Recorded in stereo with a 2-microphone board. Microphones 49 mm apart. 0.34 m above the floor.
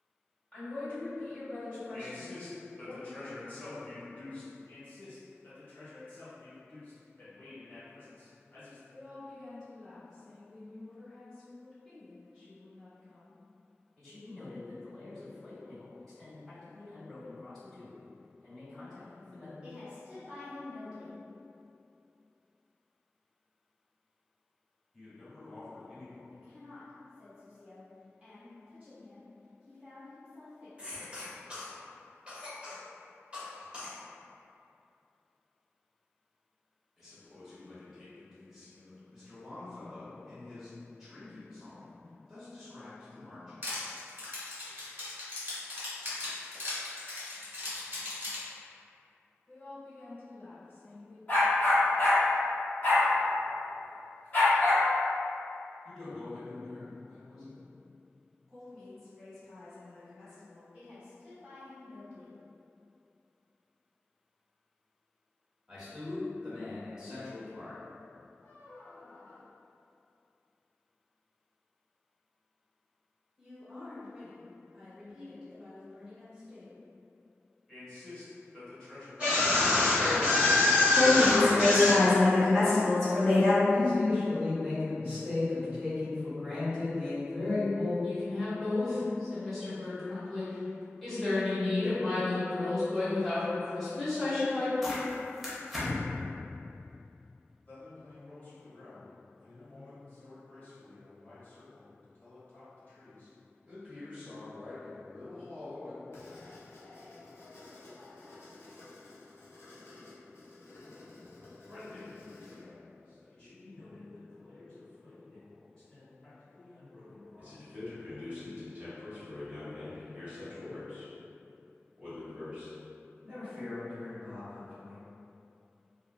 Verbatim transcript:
I'm going to repeat your brother's I question. insist that the What treasure itself be produced. I insist that the treasure itself be produced and weighed in that presence, as is... They all began to laugh, saying they knew what her answer would be and that she would not come. It should be noted that the layers of flake maple extend practically unbroken across the tube and make contact with the metal. It has stood by him nobly. He had never offered anyone. You cannot, said Soussio, and, touching him, he found himself fixed. I suppose you'd like a tape into the scene. Mister Longfellow, in his drinking song, thus describes the margin. They all began to laugh, saying they... You don't go anywhere. That was it. Cold meats, raised pies, and other comestible. It has stood by him nobly. By Stu the Man in Central Park. You aren't ready. I'd repeat it if I was burning at the stake. I insist that the treasure... Cold meats, raised pies, and other comestibles were laid out. Boys usually make the mistake of taking for granted the invariable... You can have both, said Mister Bird promptly. Is there any need of my little girl's going without her Christmas, I should like to... That McLean rose from the ground. Within a moment soared gracefully in a wide circle until it topped the trees. Then Peter saw right in a little hollow and... Friendly, Lucia. It should be noted that the layers of flake maple extend practically unbroken across... Is it fit or conducive to tempers for a young man to hear such words? Or the reverse? Never fear, returned Bob huskily.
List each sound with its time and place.
0.5 s a woman speaking: 25° left (ahead or behind), 2.0 m
1.9 s a man speaking: 30° left (ahead or behind), 1.1 m
4.7 s a man speaking: 40° left (ahead or behind), 1.1 m
8.9 s a woman speaking: 5° left (ahead or behind), 1.7 m
14.0 s a man speaking: 5° left (ahead or behind), 2.0 m
19.6 s a woman speaking: 20° right (ahead or behind), 1.0 m
24.9 s a man speaking: centre (ahead or behind), 0.9 m
26.3 s a woman speaking: 30° right (ahead or behind), 1.6 m
30.8 s a cough: 25° right (ahead or behind), 0.8 m
37.0 s a man speaking: 5° right (ahead or behind), 1.1 m
39.1 s a man speaking: 5° right (ahead or behind), 1.1 m
43.6 s crushing: 45° right (ahead or behind), 1.8 m
49.5 s a woman speaking: 45° left (ahead or behind), 1.1 m
51.3 s a dog barking: 35° left (ahead or behind), 1.1 m
55.9 s a man speaking: 5° right (ahead or behind), 1.0 m
58.5 s a woman speaking: centre (ahead or behind), 2.0 m
60.7 s a woman speaking: 35° right (ahead or behind), 1.6 m
65.7 s a man speaking: 15° right (ahead or behind), 0.8 m
68.4 s a squeak: 55° left (ahead or behind), 0.8 m
73.4 s a woman speaking: 15° right (ahead or behind), 1.2 m
77.7 s a man speaking: 5° left (ahead or behind), 1.7 m
79.2 s a scream: 25° right (ahead or behind), 1.9 m
80.9 s a woman speaking: 10° left (ahead or behind), 1.4 m
83.7 s a man speaking: 30° right (ahead or behind), 1.8 m
88.0 s a woman speaking: 5° left (ahead or behind), 1.1 m
94.8 s tearing paper: 5° left (ahead or behind), 0.6 m
97.7 s a man speaking: 30° left (ahead or behind), 1.6 m
103.7 s a man speaking: 35° right (ahead or behind), 1.4 m
106.1 s writing: 65° left (ahead or behind), 1.1 m
111.7 s a man speaking: 25° right (ahead or behind), 1.1 m
113.3 s a man speaking: 15° left (ahead or behind), 1.9 m
117.4 s a man speaking: 35° right (ahead or behind), 1.1 m
123.2 s a man speaking: 25° right (ahead or behind), 1.6 m